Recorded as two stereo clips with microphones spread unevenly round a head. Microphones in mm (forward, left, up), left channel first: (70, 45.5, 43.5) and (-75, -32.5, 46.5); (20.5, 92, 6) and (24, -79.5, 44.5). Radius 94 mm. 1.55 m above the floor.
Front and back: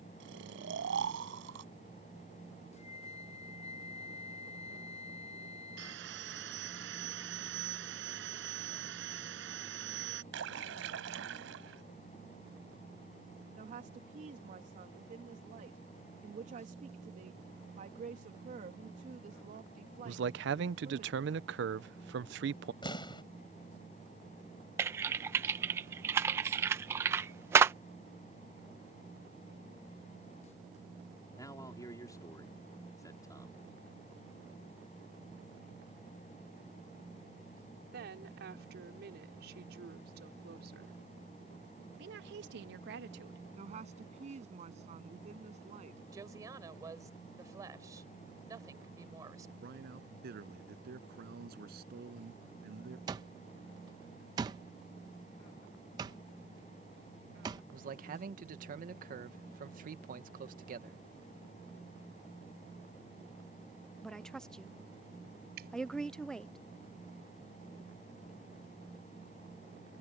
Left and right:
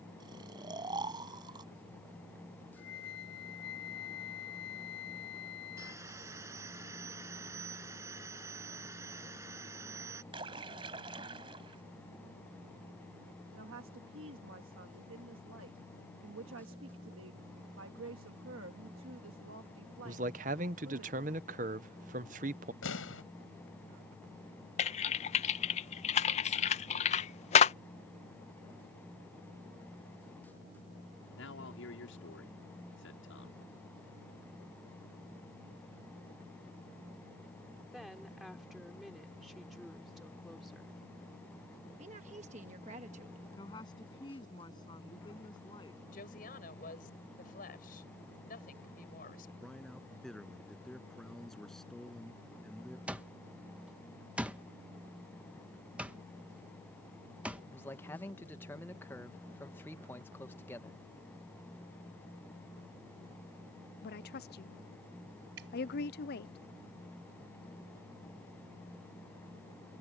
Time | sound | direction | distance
0.2 | snoring | 155° right | ?
2.8 | a flute | 75° left | ?
5.8 | sawing | 160° right | ?
10.3 | a splash | 150° right | ?
13.6 | a woman speaking | 105° right | ?
20.1 | a man speaking | 135° right | ?
22.8 | an explosion | 90° left | ?
24.8 | typing on a keyboard | 140° left | ?
31.3 | a man speaking | 100° left | ?
37.9 | a woman speaking | 175° right | ?
42.0 | a woman speaking | 140° right | ?
43.6 | a woman speaking | 160° left | ?
46.1 | a woman speaking | 140° left | ?
49.6 | a man speaking | straight behind | ?
53.1 | an alarm clock | 125° right | ?
57.7 | a man speaking | 170° left | ?
64.0 | a woman speaking | 115° left | ?
65.6 | dripping | 120° right | ?